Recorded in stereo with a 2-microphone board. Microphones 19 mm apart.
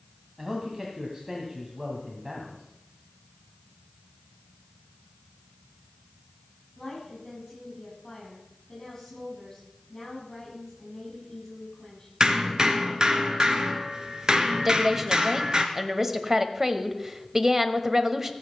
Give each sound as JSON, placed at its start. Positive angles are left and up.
{"t": 0.4, "sound": "a man speaking", "side_deg": -25, "distance_m": 2.0}
{"t": 6.8, "sound": "a woman speaking", "side_deg": 30, "distance_m": 8.0}
{"t": 12.2, "sound": "hammering", "side_deg": -40, "distance_m": 1.2}
{"t": 14.7, "sound": "a woman speaking", "side_deg": -20, "distance_m": 0.9}